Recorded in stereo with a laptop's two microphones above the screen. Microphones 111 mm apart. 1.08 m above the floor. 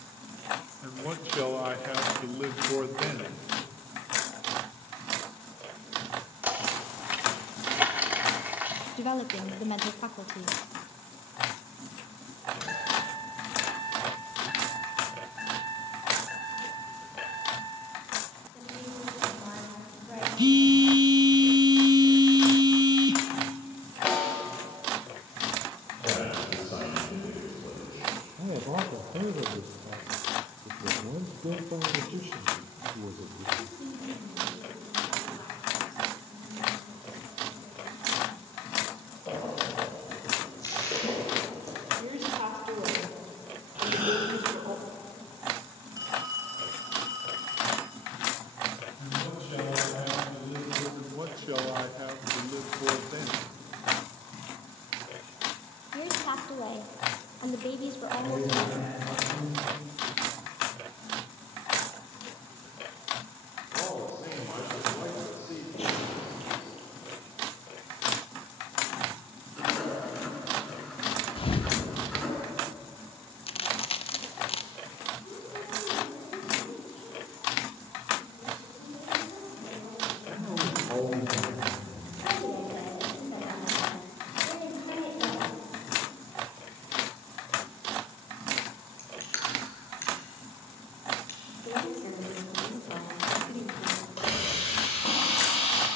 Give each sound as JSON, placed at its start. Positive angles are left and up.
{"t": 0.8, "sound": "a man speaking", "side_deg": -15, "distance_m": 1.0}
{"t": 6.4, "sound": "knocking", "side_deg": -15, "distance_m": 1.8}
{"t": 9.0, "sound": "a woman speaking", "side_deg": 75, "distance_m": 0.8}
{"t": 12.6, "sound": "a chime", "side_deg": -5, "distance_m": 7.0}
{"t": 18.5, "sound": "a woman speaking", "side_deg": 5, "distance_m": 4.5}
{"t": 20.4, "sound": "a phone buzzing", "side_deg": -40, "distance_m": 0.6}
{"t": 24.0, "sound": "a snare drum", "side_deg": 10, "distance_m": 7.5}
{"t": 26.0, "sound": "a man speaking", "side_deg": 40, "distance_m": 6.0}
{"t": 28.4, "sound": "a man speaking", "side_deg": -80, "distance_m": 1.1}
{"t": 33.6, "sound": "a woman speaking", "side_deg": 35, "distance_m": 6.0}
{"t": 39.3, "sound": "a splash", "side_deg": 35, "distance_m": 7.0}
{"t": 42.0, "sound": "a woman speaking", "side_deg": -75, "distance_m": 3.5}
{"t": 43.8, "sound": "a gasp", "side_deg": -15, "distance_m": 4.0}
{"t": 46.0, "sound": "a phone ringing", "side_deg": -30, "distance_m": 3.5}
{"t": 49.0, "sound": "a man speaking", "side_deg": 65, "distance_m": 7.5}
{"t": 50.9, "sound": "a man speaking", "side_deg": -40, "distance_m": 1.0}
{"t": 55.9, "sound": "a woman speaking", "side_deg": 50, "distance_m": 1.6}
{"t": 58.2, "sound": "a man speaking", "side_deg": 35, "distance_m": 8.0}
{"t": 63.7, "sound": "a man speaking", "side_deg": 20, "distance_m": 3.5}
{"t": 65.7, "sound": "a gunshot", "side_deg": 75, "distance_m": 4.5}
{"t": 69.6, "sound": "writing", "side_deg": 5, "distance_m": 8.5}
{"t": 71.4, "sound": "a thud", "side_deg": 55, "distance_m": 0.9}
{"t": 73.5, "sound": "a crack", "side_deg": 60, "distance_m": 0.8}
{"t": 75.2, "sound": "a woman speaking", "side_deg": 75, "distance_m": 7.5}
{"t": 80.3, "sound": "a man speaking", "side_deg": -5, "distance_m": 3.0}
{"t": 82.2, "sound": "a woman speaking", "side_deg": 45, "distance_m": 6.0}
{"t": 89.0, "sound": "crushing", "side_deg": 20, "distance_m": 6.0}
{"t": 91.6, "sound": "a woman speaking", "side_deg": 70, "distance_m": 3.5}
{"t": 94.2, "sound": "a hiss", "side_deg": 70, "distance_m": 5.0}